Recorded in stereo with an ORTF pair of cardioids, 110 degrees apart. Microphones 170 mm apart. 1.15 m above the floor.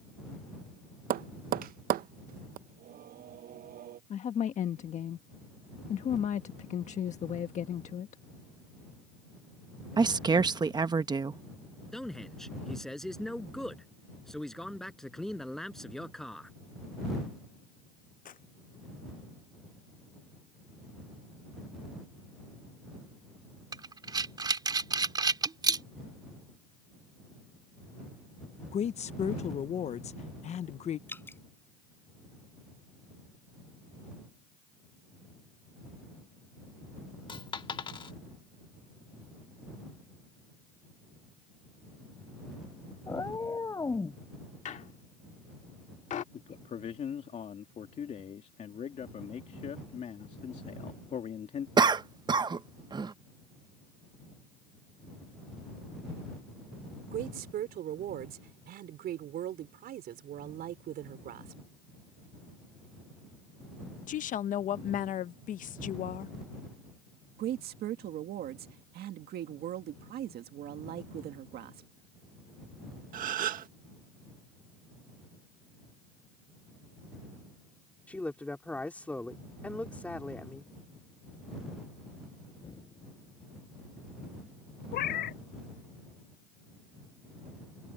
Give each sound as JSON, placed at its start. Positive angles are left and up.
{"t": 1.1, "sound": "tapping", "azimuth_deg": -55}
{"t": 2.7, "sound": "singing", "azimuth_deg": -60}
{"t": 4.1, "sound": "a woman speaking", "azimuth_deg": 45}
{"t": 10.0, "sound": "a woman speaking", "azimuth_deg": -25}
{"t": 11.9, "sound": "a man speaking", "azimuth_deg": 5}
{"t": 18.2, "sound": "tearing paper", "azimuth_deg": 55}
{"t": 23.7, "sound": "breathing", "azimuth_deg": -25}
{"t": 28.7, "sound": "a woman speaking", "azimuth_deg": 45}
{"t": 31.1, "sound": "dripping", "azimuth_deg": 15}
{"t": 37.3, "sound": "a dropped coin", "azimuth_deg": 30}
{"t": 43.0, "sound": "a cat meowing", "azimuth_deg": 20}
{"t": 44.6, "sound": "a squeak", "azimuth_deg": 50}
{"t": 46.3, "sound": "a man speaking", "azimuth_deg": 45}
{"t": 51.8, "sound": "a cough", "azimuth_deg": -25}
{"t": 57.1, "sound": "a woman speaking", "azimuth_deg": -65}
{"t": 64.1, "sound": "a woman speaking", "azimuth_deg": 50}
{"t": 67.4, "sound": "a woman speaking", "azimuth_deg": -70}
{"t": 73.1, "sound": "a gasp", "azimuth_deg": -55}
{"t": 78.1, "sound": "a man speaking", "azimuth_deg": 10}
{"t": 82.6, "sound": "an explosion", "azimuth_deg": 25}
{"t": 84.9, "sound": "a cat meowing", "azimuth_deg": 65}